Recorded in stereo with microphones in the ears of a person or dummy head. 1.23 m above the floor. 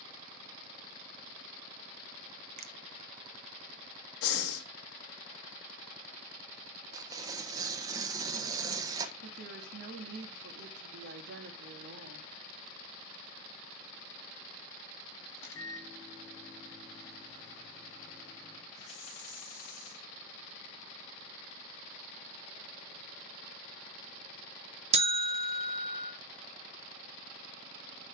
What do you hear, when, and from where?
2.6 s a finger snap: 45° right (ahead or behind), 0.9 m
4.2 s breathing: 80° left, 0.9 m
6.9 s tearing paper: 25° right (ahead or behind), 0.8 m
9.2 s a woman speaking: 55° right (ahead or behind), 2.0 m
15.4 s a microwave: 15° left (ahead or behind), 1.8 m
18.7 s a hiss: 25° left (ahead or behind), 4.5 m
24.9 s a buzzer: 40° right (ahead or behind), 0.8 m